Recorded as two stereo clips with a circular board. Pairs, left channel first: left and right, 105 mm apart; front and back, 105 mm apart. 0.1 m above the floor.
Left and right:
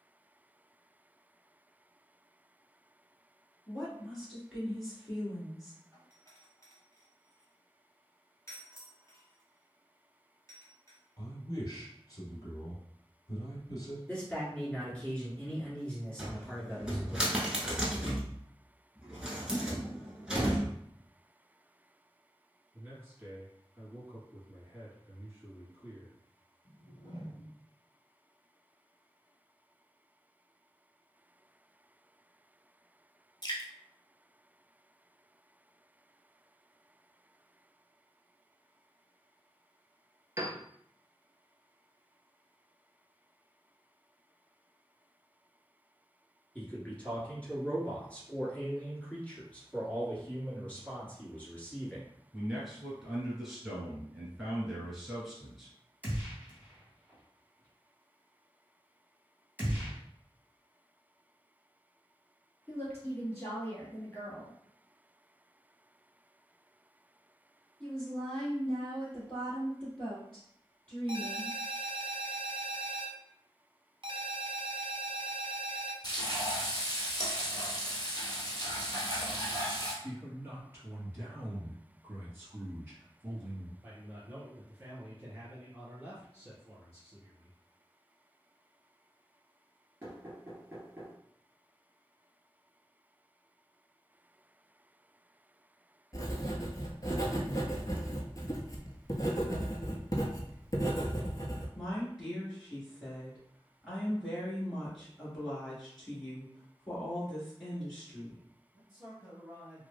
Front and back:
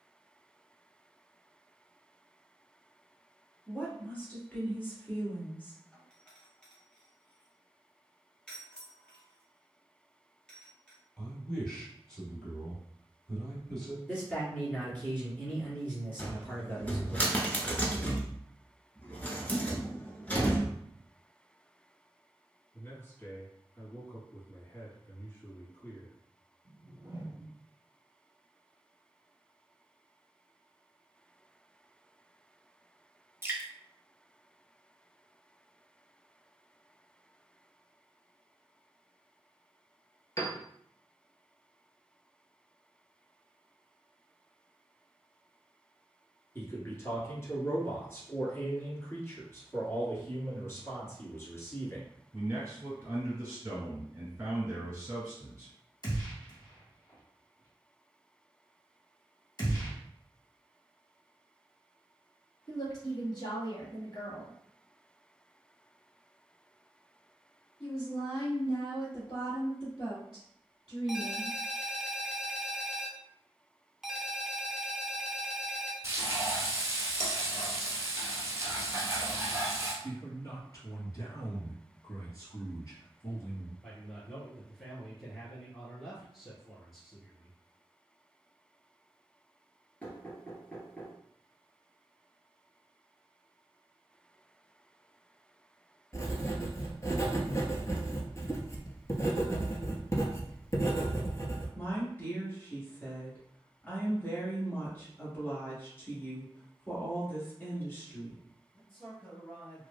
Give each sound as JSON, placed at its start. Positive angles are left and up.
{"t": 3.7, "sound": "a woman speaking", "azimuth_deg": 0, "distance_m": 1.5}
{"t": 5.9, "sound": "a doorbell", "azimuth_deg": 75, "distance_m": 1.7}
{"t": 11.2, "sound": "a man speaking", "azimuth_deg": 80, "distance_m": 1.4}
{"t": 14.1, "sound": "a man speaking", "azimuth_deg": 35, "distance_m": 1.5}
{"t": 16.2, "sound": "a cupboard door", "azimuth_deg": -30, "distance_m": 0.8}
{"t": 22.7, "sound": "a man speaking", "azimuth_deg": -40, "distance_m": 1.8}
{"t": 26.6, "sound": "a whoosh", "azimuth_deg": 120, "distance_m": 0.8}
{"t": 33.4, "sound": "dripping", "azimuth_deg": 120, "distance_m": 0.7}
{"t": 40.4, "sound": "a piano", "azimuth_deg": -45, "distance_m": 0.6}
{"t": 46.5, "sound": "a man speaking", "azimuth_deg": 30, "distance_m": 1.3}
{"t": 52.3, "sound": "a man speaking", "azimuth_deg": -170, "distance_m": 1.4}
{"t": 56.0, "sound": "a gunshot", "azimuth_deg": -25, "distance_m": 1.5}
{"t": 62.7, "sound": "a woman speaking", "azimuth_deg": 25, "distance_m": 1.8}
{"t": 67.8, "sound": "a woman speaking", "azimuth_deg": 15, "distance_m": 1.6}
{"t": 71.1, "sound": "a ringtone", "azimuth_deg": -95, "distance_m": 0.8}
{"t": 76.0, "sound": "frying", "azimuth_deg": 120, "distance_m": 1.1}
{"t": 80.0, "sound": "a man speaking", "azimuth_deg": -35, "distance_m": 1.6}
{"t": 83.8, "sound": "a man speaking", "azimuth_deg": -85, "distance_m": 1.5}
{"t": 90.0, "sound": "knocking", "azimuth_deg": -60, "distance_m": 1.3}
{"t": 96.1, "sound": "writing", "azimuth_deg": 50, "distance_m": 0.6}
{"t": 101.8, "sound": "a woman speaking", "azimuth_deg": 0, "distance_m": 1.5}
{"t": 108.7, "sound": "a man speaking", "azimuth_deg": -35, "distance_m": 1.4}